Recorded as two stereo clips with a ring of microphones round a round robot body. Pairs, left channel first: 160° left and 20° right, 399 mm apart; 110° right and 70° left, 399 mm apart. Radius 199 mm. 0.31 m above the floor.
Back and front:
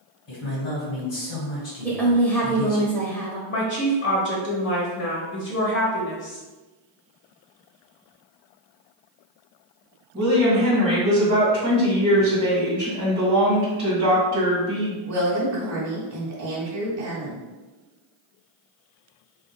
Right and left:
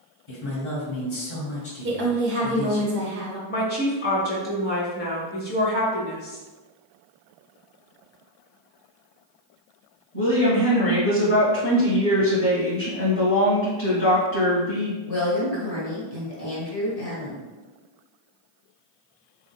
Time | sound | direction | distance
0.3 | a man speaking | 160° right | 1.8 m
1.8 | a woman speaking | 75° left | 0.9 m
3.5 | a woman speaking | 160° right | 1.1 m
10.1 | a woman speaking | 60° right | 2.0 m
15.0 | a woman speaking | 70° right | 1.8 m